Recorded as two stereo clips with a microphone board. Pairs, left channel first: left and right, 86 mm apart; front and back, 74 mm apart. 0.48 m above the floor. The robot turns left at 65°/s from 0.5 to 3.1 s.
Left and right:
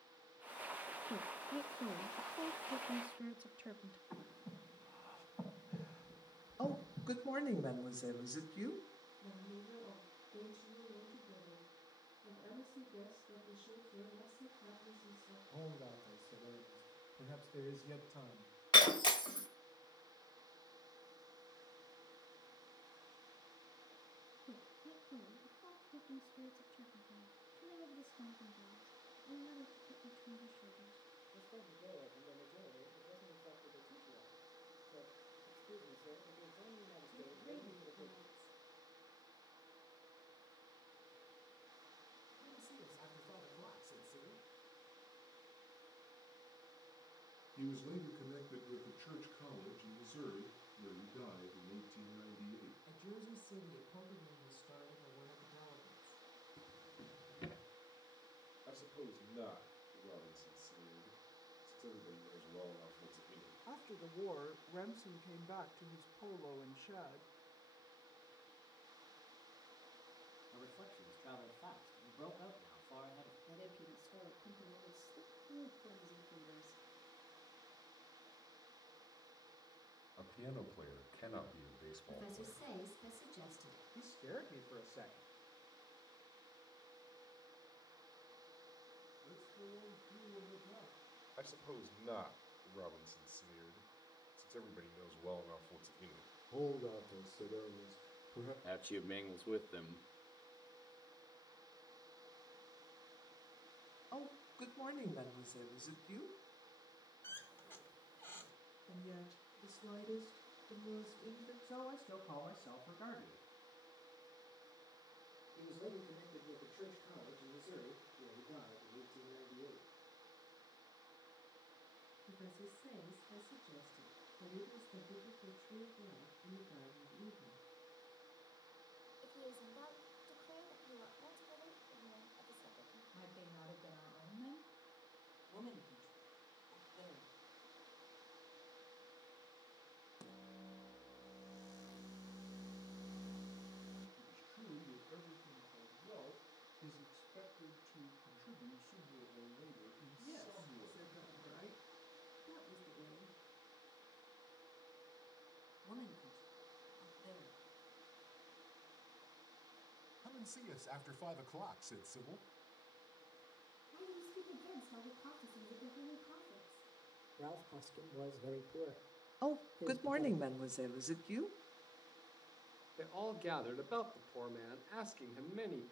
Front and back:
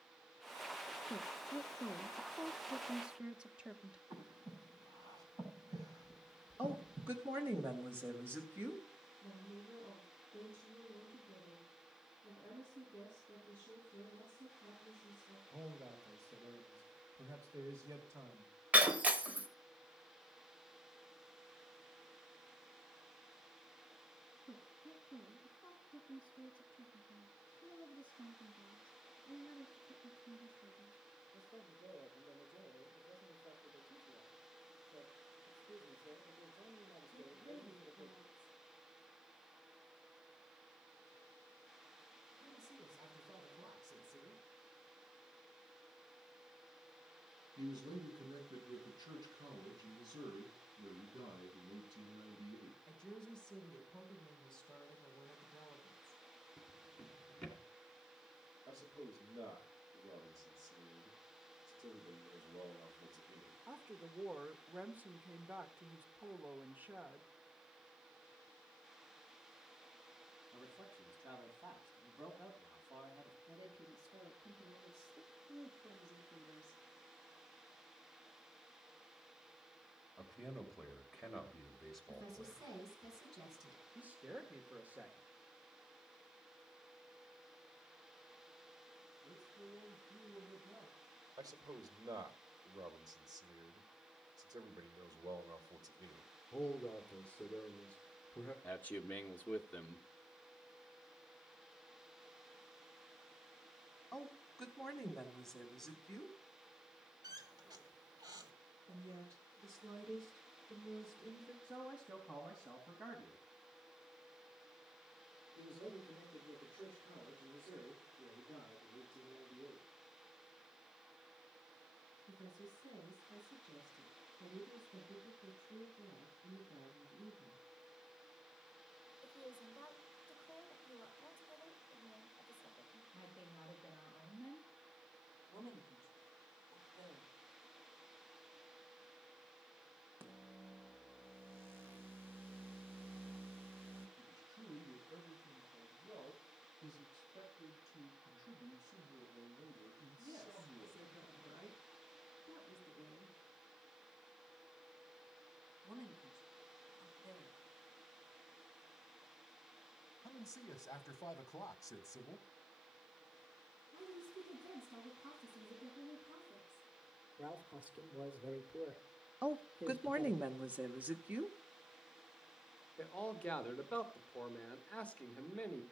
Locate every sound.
1.1 s a woman speaking: 5° right, 0.7 m; by 4.0 s 135° right, 0.7 m
4.1 s breathing: 155° left, 4 m
6.6 s a woman speaking: 120° left, 3 m
9.2 s a woman speaking: 125° left, 5.5 m
15.5 s a man speaking: 135° left, 1.9 m
18.7 s breaking glass: 110° left, 1.3 m
24.5 s a woman speaking: 110° left, 5 m
31.3 s a man speaking: 135° left, 9 m
37.1 s a woman speaking: 150° left, 9 m
42.4 s a man speaking: 140° left, 5.5 m
47.6 s a man speaking: 150° left, 8 m
52.9 s a woman speaking: 80° left, 4 m
56.6 s a drawer: 80° left, 2 m
58.7 s a man speaking: 140° left, 10 m
63.7 s a woman speaking: 125° left, 1.0 m
70.5 s a man speaking: 120° left, 4.5 m
73.5 s a woman speaking: 140° left, 10 m
80.2 s a man speaking: 90° left, 2 m
82.1 s a woman speaking: 145° left, 5 m
84.0 s a man speaking: 125° left, 1.2 m
89.2 s a man speaking: 145° left, 6.5 m
91.4 s a man speaking: 165° left, 1.6 m
96.5 s a man speaking: 65° left, 1.4 m
98.6 s a man speaking: 45° left, 0.8 m
104.1 s a woman speaking: 85° left, 2.5 m
107.2 s a squeak: 155° left, 1.8 m
108.9 s a woman speaking: 135° left, 5.5 m
111.6 s a man speaking: 105° left, 3 m
115.5 s a man speaking: 130° left, 9 m
122.3 s a woman speaking: 150° left, 8.5 m
129.2 s a woman speaking: 70° left, 2 m
133.1 s a woman speaking: 115° left, 5.5 m
135.5 s a woman speaking: 130° left, 9 m
140.2 s a microwave: 125° left, 1.4 m
144.2 s a man speaking: 145° left, 8 m
150.2 s a woman speaking: 130° left, 5 m
155.8 s a woman speaking: 125° left, 3 m
160.2 s a man speaking: 5° left, 0.9 m
163.9 s a woman speaking: 125° left, 5.5 m
167.4 s a man speaking: 120° right, 0.9 m
169.4 s a woman speaking: 160° right, 0.7 m
173.0 s a man speaking: 35° right, 0.9 m